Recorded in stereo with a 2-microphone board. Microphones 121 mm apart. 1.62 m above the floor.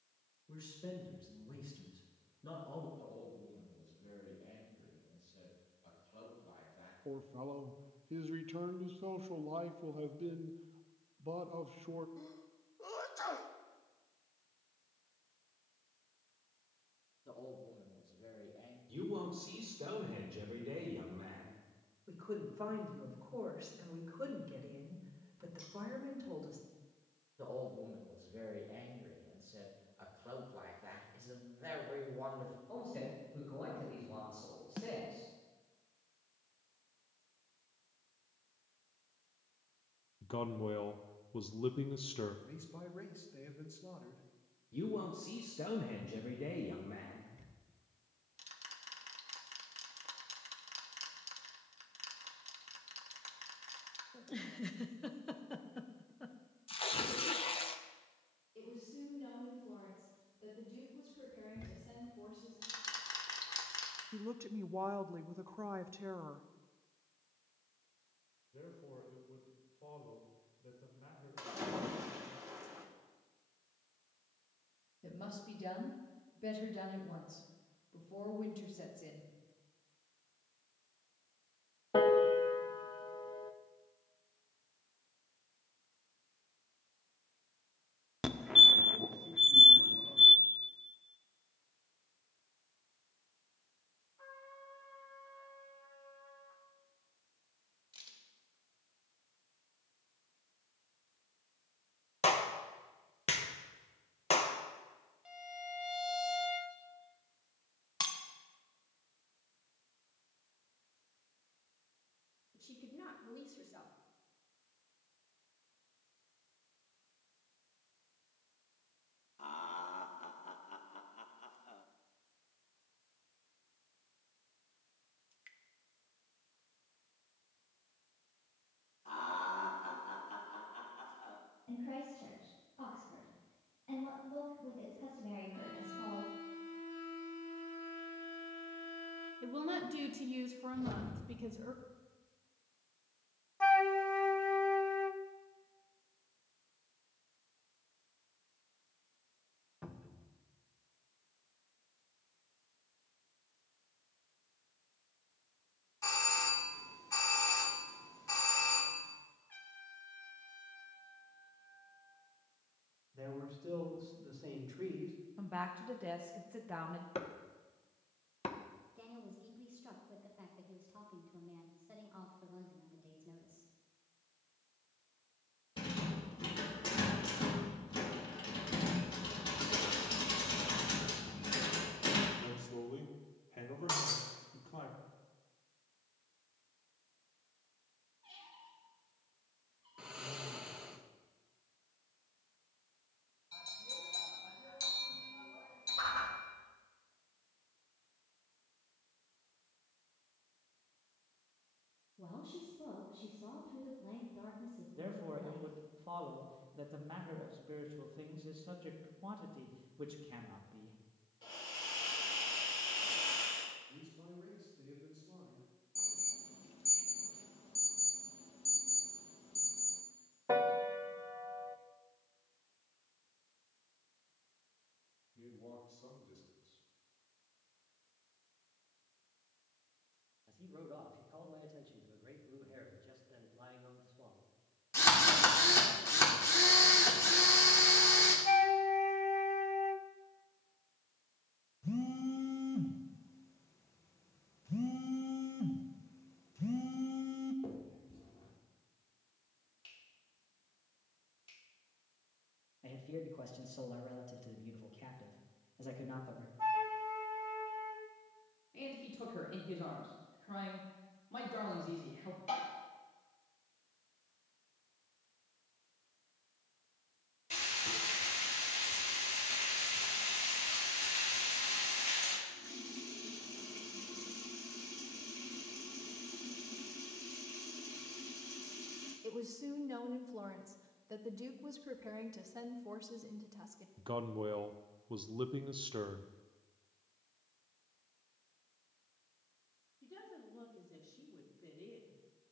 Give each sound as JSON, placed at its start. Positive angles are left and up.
{"t": 0.5, "sound": "a man speaking", "side_deg": 40, "distance_m": 4.5}
{"t": 3.0, "sound": "a man speaking", "side_deg": 75, "distance_m": 6.5}
{"t": 7.0, "sound": "a man speaking", "side_deg": -55, "distance_m": 0.7}
{"t": 12.2, "sound": "a sneeze", "side_deg": 25, "distance_m": 0.8}
{"t": 17.2, "sound": "a man speaking", "side_deg": 40, "distance_m": 1.9}
{"t": 18.9, "sound": "a man speaking", "side_deg": -50, "distance_m": 3.5}
{"t": 22.1, "sound": "a woman speaking", "side_deg": -25, "distance_m": 2.5}
{"t": 25.6, "sound": "scissors", "side_deg": -10, "distance_m": 3.0}
{"t": 27.4, "sound": "a man speaking", "side_deg": -20, "distance_m": 3.0}
{"t": 32.7, "sound": "a man speaking", "side_deg": 15, "distance_m": 3.5}
{"t": 34.8, "sound": "a snare drum", "side_deg": -10, "distance_m": 0.7}
{"t": 40.2, "sound": "a man speaking", "side_deg": 45, "distance_m": 0.5}
{"t": 42.5, "sound": "a man speaking", "side_deg": 20, "distance_m": 1.6}
{"t": 44.7, "sound": "a man speaking", "side_deg": 80, "distance_m": 1.0}
{"t": 47.3, "sound": "ticking", "side_deg": -60, "distance_m": 0.9}
{"t": 54.1, "sound": "a giggle", "side_deg": 5, "distance_m": 0.7}
{"t": 56.7, "sound": "tearing paper", "side_deg": 45, "distance_m": 0.7}
{"t": 58.5, "sound": "a woman speaking", "side_deg": 55, "distance_m": 3.5}
{"t": 61.6, "sound": "ticking", "side_deg": 30, "distance_m": 1.4}
{"t": 64.1, "sound": "a woman speaking", "side_deg": -20, "distance_m": 0.5}
{"t": 68.5, "sound": "a man speaking", "side_deg": 70, "distance_m": 3.0}
{"t": 71.4, "sound": "a splash", "side_deg": -25, "distance_m": 1.5}
{"t": 75.0, "sound": "a woman speaking", "side_deg": 80, "distance_m": 2.5}
{"t": 81.9, "sound": "a piano", "side_deg": 35, "distance_m": 0.7}
{"t": 88.2, "sound": "a fire alarm", "side_deg": -5, "distance_m": 0.6}
{"t": 94.2, "sound": "a trumpet", "side_deg": 40, "distance_m": 3.0}
{"t": 97.9, "sound": "a crack", "side_deg": -40, "distance_m": 2.0}
{"t": 102.2, "sound": "a clap", "side_deg": 55, "distance_m": 1.0}
{"t": 105.2, "sound": "a violin", "side_deg": -10, "distance_m": 1.0}
{"t": 108.0, "sound": "breaking glass", "side_deg": 30, "distance_m": 0.7}
{"t": 112.5, "sound": "a woman speaking", "side_deg": 25, "distance_m": 2.5}
{"t": 119.4, "sound": "laughter", "side_deg": 65, "distance_m": 0.7}
{"t": 125.3, "sound": "dripping", "side_deg": -15, "distance_m": 0.7}
{"t": 129.1, "sound": "laughter", "side_deg": 80, "distance_m": 5.5}
{"t": 131.7, "sound": "a woman speaking", "side_deg": 85, "distance_m": 4.5}
{"t": 135.5, "sound": "a violin", "side_deg": 25, "distance_m": 4.0}
{"t": 139.4, "sound": "a woman speaking", "side_deg": -55, "distance_m": 1.1}
{"t": 140.7, "sound": "a whoosh", "side_deg": -30, "distance_m": 0.8}
{"t": 143.6, "sound": "a flute", "side_deg": 10, "distance_m": 0.6}
{"t": 149.8, "sound": "a cupboard door", "side_deg": -10, "distance_m": 1.0}
{"t": 156.0, "sound": "a doorbell", "side_deg": 25, "distance_m": 1.1}
{"t": 159.5, "sound": "a trumpet", "side_deg": 15, "distance_m": 2.5}
{"t": 163.1, "sound": "a man speaking", "side_deg": -30, "distance_m": 2.5}
{"t": 165.4, "sound": "a woman speaking", "side_deg": -15, "distance_m": 1.1}
{"t": 167.2, "sound": "chopping", "side_deg": 50, "distance_m": 0.9}
{"t": 168.9, "sound": "a woman speaking", "side_deg": -15, "distance_m": 1.9}
{"t": 175.8, "sound": "a rattle", "side_deg": 40, "distance_m": 2.0}
{"t": 182.4, "sound": "a man speaking", "side_deg": 70, "distance_m": 1.9}
{"t": 183.9, "sound": "breaking glass", "side_deg": 40, "distance_m": 3.0}
{"t": 188.2, "sound": "a squeak", "side_deg": -50, "distance_m": 2.5}
{"t": 190.0, "sound": "snoring", "side_deg": -5, "distance_m": 0.8}
{"t": 193.5, "sound": "a bell", "side_deg": 30, "distance_m": 1.7}
{"t": 196.0, "sound": "a whoosh", "side_deg": 60, "distance_m": 3.5}
{"t": 202.2, "sound": "a woman speaking", "side_deg": 40, "distance_m": 2.0}
{"t": 205.0, "sound": "a man speaking", "side_deg": -45, "distance_m": 1.6}
{"t": 211.4, "sound": "a hiss", "side_deg": 35, "distance_m": 3.0}
{"t": 213.9, "sound": "a man speaking", "side_deg": -45, "distance_m": 2.5}
{"t": 215.9, "sound": "an alarm", "side_deg": 50, "distance_m": 1.2}
{"t": 220.5, "sound": "a piano", "side_deg": -25, "distance_m": 0.8}
{"t": 225.3, "sound": "a man speaking", "side_deg": 65, "distance_m": 4.0}
{"t": 230.5, "sound": "a man speaking", "side_deg": -35, "distance_m": 1.8}
{"t": 234.9, "sound": "a drill", "side_deg": 25, "distance_m": 2.0}
{"t": 238.4, "sound": "a flute", "side_deg": 65, "distance_m": 0.5}
{"t": 241.8, "sound": "a phone buzzing", "side_deg": 20, "distance_m": 0.9}
{"t": 247.6, "sound": "a finger snap", "side_deg": 45, "distance_m": 3.5}
{"t": 252.8, "sound": "a man speaking", "side_deg": 65, "distance_m": 2.0}
{"t": 256.6, "sound": "a flute", "side_deg": -30, "distance_m": 3.5}
{"t": 258.7, "sound": "a man speaking", "side_deg": 75, "distance_m": 1.9}
{"t": 262.5, "sound": "tapping", "side_deg": 70, "distance_m": 6.5}
{"t": 267.5, "sound": "frying", "side_deg": 80, "distance_m": 5.5}
{"t": 272.4, "sound": "a running tap", "side_deg": 25, "distance_m": 2.5}
{"t": 279.2, "sound": "a woman speaking", "side_deg": -25, "distance_m": 1.0}
{"t": 284.0, "sound": "a man speaking", "side_deg": -40, "distance_m": 0.5}
{"t": 290.0, "sound": "a woman speaking", "side_deg": 30, "distance_m": 2.5}